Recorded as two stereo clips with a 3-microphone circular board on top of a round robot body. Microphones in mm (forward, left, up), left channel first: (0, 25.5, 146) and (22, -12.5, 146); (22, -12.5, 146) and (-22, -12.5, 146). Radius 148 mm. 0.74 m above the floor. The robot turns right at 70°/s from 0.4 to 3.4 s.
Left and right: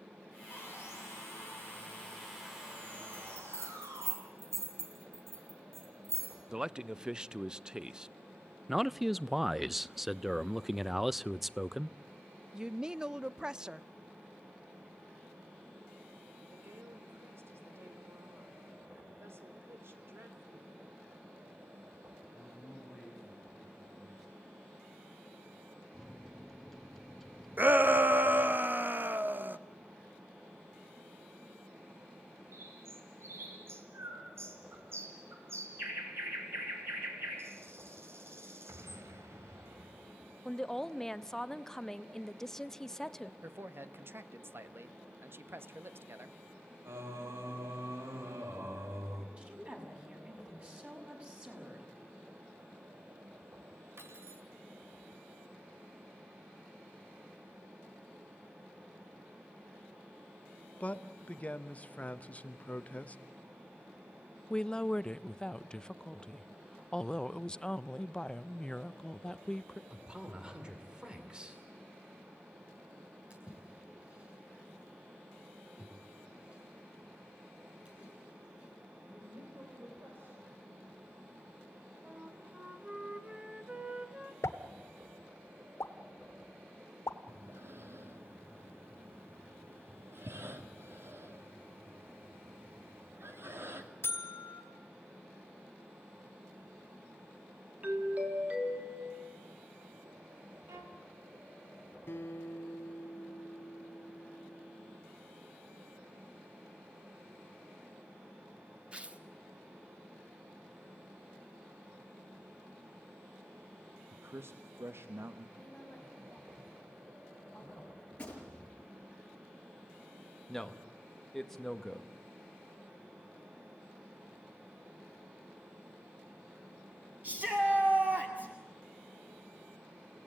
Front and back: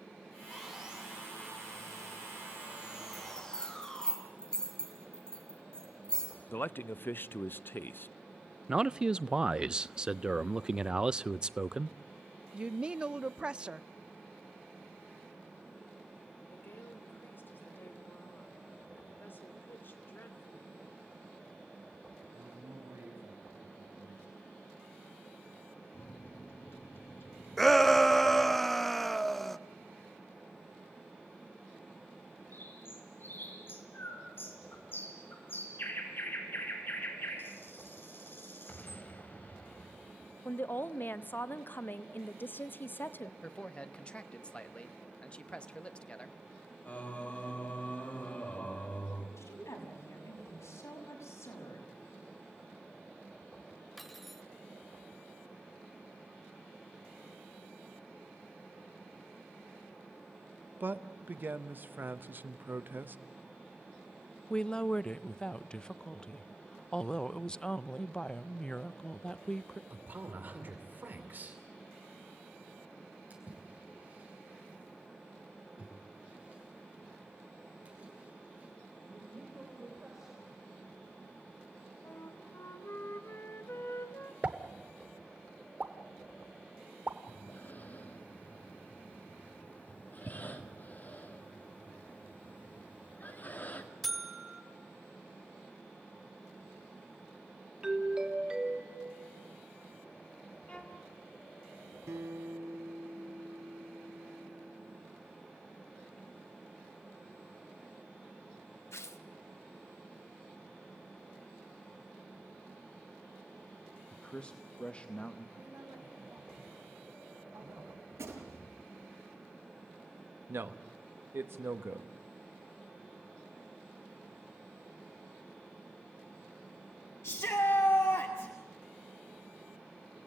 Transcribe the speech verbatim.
Selecting a fish to his taste. Not if he is wise, said Durham, looking at Alice, who had spoken. You mean old oppressor. When the old man saw them coming in the distance, he said to her. Her forehead contracted slightly, and she pressed her lips together. Uh... Did you ever hear anything so absurd? But, began Miss Frances in protest, we lowered it without difficulty. Although it was only by a miracle that we put upon a hundred francs. Crisp, fresh mountain. No, it's no go. Shit!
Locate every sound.
0.5 s sawing: 80° left, 6.5 m; by 4.1 s 75° right, 6.5 m
3.1 s a bell: 90° right, 4 m; by 6.4 s 70° right, 4 m
6.5 s a man speaking: 5° left, 0.5 m
8.7 s a man speaking: 140° right, 0.5 m
12.5 s a woman speaking: 125° right, 0.5 m
16.5 s a woman speaking: 40° right, 3 m
22.3 s a man speaking: 150° right, 5.5 m
25.9 s a microwave: 35° left, 0.9 m
27.6 s a shout: 85° right, 1.2 m
32.5 s a bird: 35° right, 4.5 m
38.7 s an explosion: 50° right, 1.5 m
40.5 s a woman speaking: 40° left, 0.9 m
43.4 s a man speaking: 60° right, 1.3 m
46.9 s singing: 55° right, 2 m
49.4 s a woman speaking: straight ahead, 6 m
54.0 s cutlery clinking: 85° right, 2.5 m
60.8 s a man speaking: 165° left, 1.2 m
64.5 s a woman speaking: 60° left, 0.6 m
69.9 s a man speaking: 130° right, 2.5 m
73.3 s a splash: 120° right, 9.5 m
79.0 s a woman speaking: 105° right, 4.5 m
82.0 s a flute: 5° right, 2 m
84.4 s a pop: 120° left, 0.9 m
87.3 s breathing: 45° right, 2.5 m
94.0 s a buzzer: 90° left, 1.6 m
97.8 s a doorbell: 110° right, 3.5 m
100.7 s a violin: 65° right, 2.5 m
102.1 s a guitar: 160° left, 1.6 m
108.9 s tearing paper: 5° left, 1.6 m
114.1 s a man speaking: 60° right, 1.0 m
115.6 s a woman speaking: 160° right, 5.5 m
118.1 s a gunshot: 175° right, 6 m
120.5 s a man speaking: 160° right, 1.1 m
127.2 s a shout: 10° right, 2 m